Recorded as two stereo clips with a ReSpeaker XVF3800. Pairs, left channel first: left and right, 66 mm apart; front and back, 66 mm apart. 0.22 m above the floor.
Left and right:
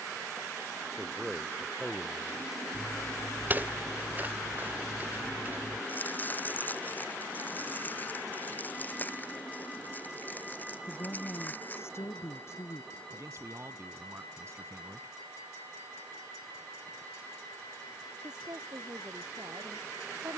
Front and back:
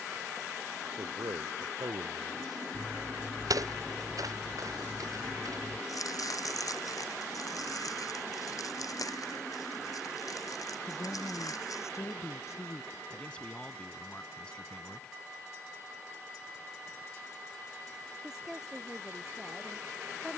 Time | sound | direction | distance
1.0 | a man speaking | 175° right | ?
2.7 | footsteps | 150° right | ?
5.9 | chopping | 30° left | ?
10.8 | a woman speaking | 40° left | ?
13.1 | a man speaking | 70° right | ?
18.2 | a woman speaking | 95° right | ?